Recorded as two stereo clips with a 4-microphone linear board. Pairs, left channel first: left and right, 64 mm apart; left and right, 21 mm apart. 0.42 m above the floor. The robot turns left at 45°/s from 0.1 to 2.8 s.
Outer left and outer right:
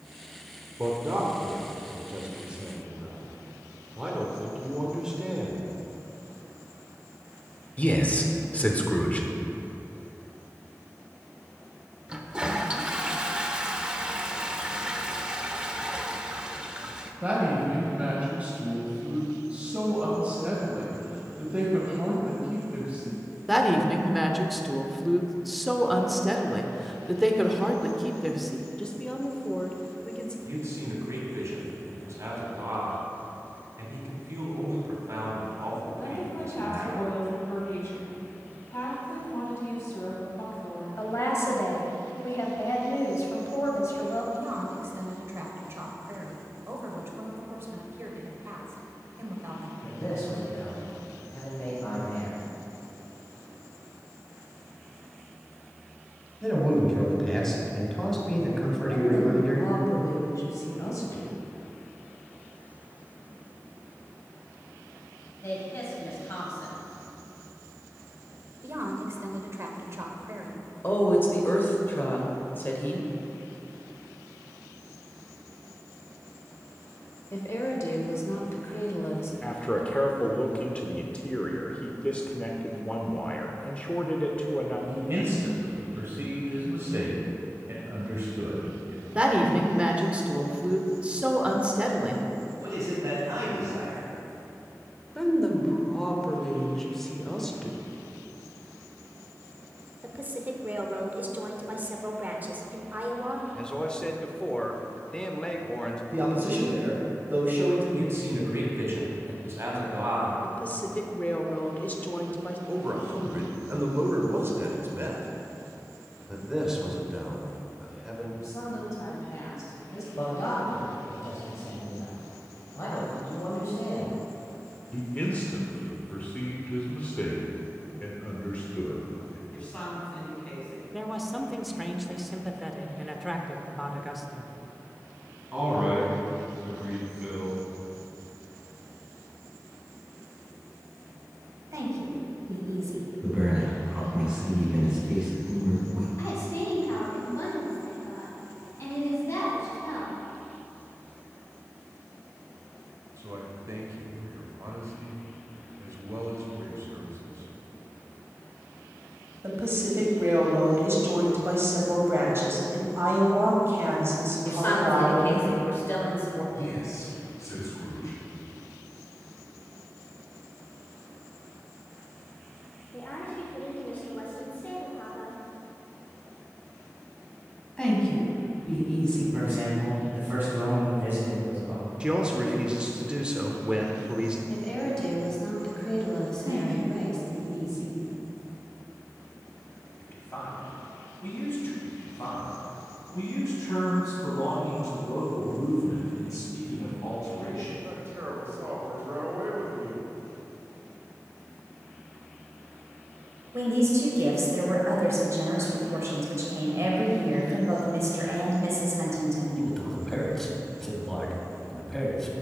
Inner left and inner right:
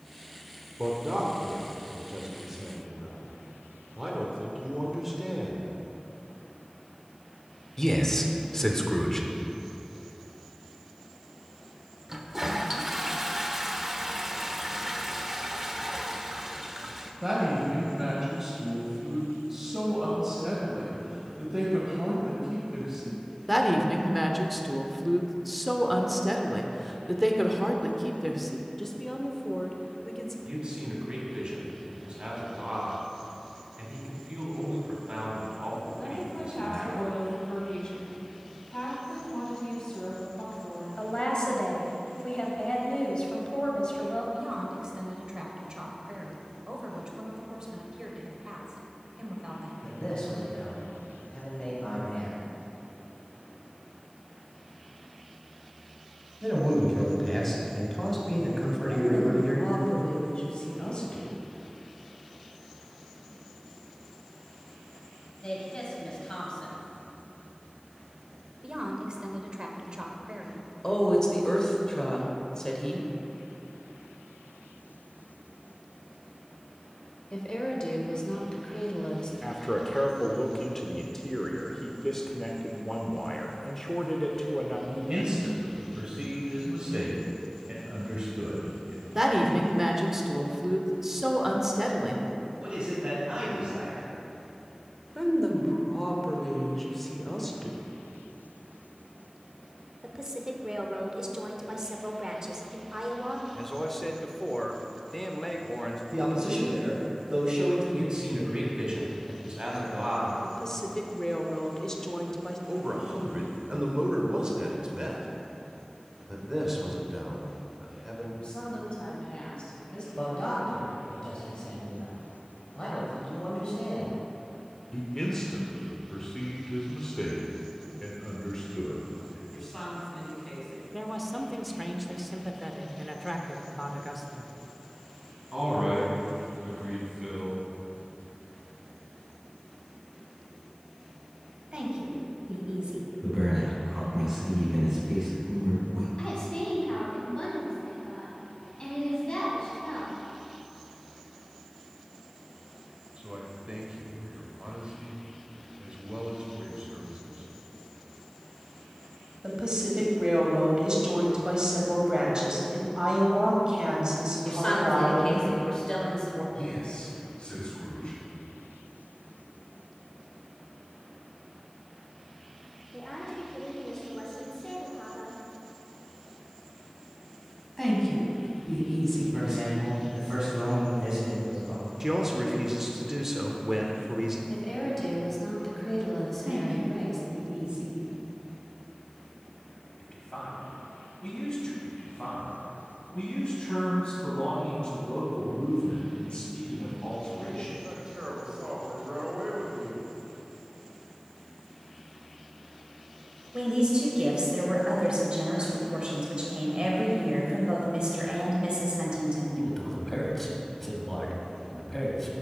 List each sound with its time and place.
0.8 s a man speaking: 30° right (ahead or behind), 1.1 m; by 5.7 s 10° right (ahead or behind), 1.1 m
7.8 s a man speaking: 25° left (ahead or behind), 0.9 m
12.1 s a toilet flushing: 15° right (ahead or behind), 0.7 m
17.2 s a woman speaking: 25° right (ahead or behind), 1.7 m
23.5 s a woman speaking: centre (ahead or behind), 0.8 m
28.8 s a woman speaking: 15° left (ahead or behind), 0.9 m
30.4 s a man speaking: 55° right (ahead or behind), 2.5 m
36.0 s a woman speaking: 45° left (ahead or behind), 3 m
41.0 s a woman speaking: 50° left (ahead or behind), 1.9 m
44.3 s a woman speaking: 45° right (ahead or behind), 1.6 m
49.8 s a man speaking: 50° left (ahead or behind), 3 m
56.4 s a man speaking: 5° left (ahead or behind), 2.5 m
58.9 s a woman speaking: 60° left (ahead or behind), 1.9 m
65.4 s a woman speaking: 45° left (ahead or behind), 2.5 m
68.6 s a woman speaking: 45° right (ahead or behind), 1.2 m
70.8 s a woman speaking: 35° left (ahead or behind), 1.5 m
77.3 s a woman speaking: 45° left (ahead or behind), 1.2 m
79.4 s a man speaking: 20° left (ahead or behind), 0.7 m
84.9 s a man speaking: 45° right (ahead or behind), 1.5 m
89.2 s a woman speaking: 20° right (ahead or behind), 1.0 m
92.5 s a man speaking: 65° right (ahead or behind), 3 m
95.2 s a woman speaking: 5° left (ahead or behind), 1.3 m
100.0 s a woman speaking: 30° right (ahead or behind), 1.1 m
103.5 s a man speaking: 15° left (ahead or behind), 0.8 m
106.1 s a man speaking: 30° right (ahead or behind), 2.5 m
107.9 s a man speaking: 45° right (ahead or behind), 2.5 m
110.4 s a woman speaking: 25° left (ahead or behind), 1.0 m
112.7 s a man speaking: 40° right (ahead or behind), 1.5 m
116.3 s a man speaking: 10° right (ahead or behind), 1.7 m
118.4 s a woman speaking: 55° left (ahead or behind), 3.5 m
120.2 s a man speaking: 55° left (ahead or behind), 1.9 m
124.9 s a man speaking: 25° left (ahead or behind), 1.2 m
129.5 s a woman speaking: 20° left (ahead or behind), 3 m
130.9 s a man speaking: centre (ahead or behind), 0.8 m
135.5 s a man speaking: 25° right (ahead or behind), 3 m
141.7 s a woman speaking: 60° right (ahead or behind), 2 m
143.2 s a man speaking: 15° right (ahead or behind), 3.5 m
146.2 s a woman speaking: 50° left (ahead or behind), 3 m
153.2 s a man speaking: 55° right (ahead or behind), 1.6 m
159.4 s a woman speaking: 45° right (ahead or behind), 2 m
164.4 s a woman speaking: 40° left (ahead or behind), 1.3 m
166.5 s a man speaking: 55° left (ahead or behind), 3 m
172.9 s a woman speaking: 30° left (ahead or behind), 1.2 m
177.8 s a woman speaking: 15° left (ahead or behind), 2.5 m
179.3 s a man speaking: 35° right (ahead or behind), 3 m
182.0 s a man speaking: 15° right (ahead or behind), 0.9 m
184.5 s a woman speaking: 10° left (ahead or behind), 3 m
186.4 s a woman speaking: 75° right (ahead or behind), 3.5 m
190.0 s a man speaking: 40° left (ahead or behind), 3 m
191.8 s a man speaking: 70° left (ahead or behind), 2.5 m
197.8 s a man speaking: 45° right (ahead or behind), 2 m
203.5 s a woman speaking: 50° right (ahead or behind), 2.5 m
209.6 s a man speaking: 5° left (ahead or behind), 2 m